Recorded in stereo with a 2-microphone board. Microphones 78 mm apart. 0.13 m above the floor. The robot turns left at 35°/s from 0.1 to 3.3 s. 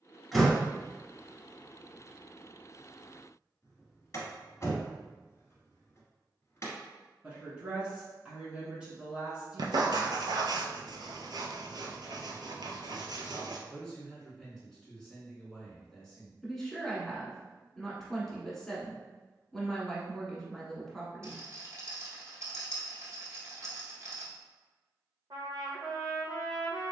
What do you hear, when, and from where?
0.3 s a door slam: centre (ahead or behind), 1.1 m; by 6.7 s 35° left (ahead or behind), 1.1 m
7.2 s a woman speaking: 15° right (ahead or behind), 1.1 m
9.6 s writing: 75° right (ahead or behind), 0.5 m
13.7 s a man speaking: 5° left (ahead or behind), 1.7 m
16.4 s a woman speaking: 5° left (ahead or behind), 1.0 m
21.2 s a rattle: 40° right (ahead or behind), 1.1 m
25.3 s a trumpet: 65° right (ahead or behind), 1.3 m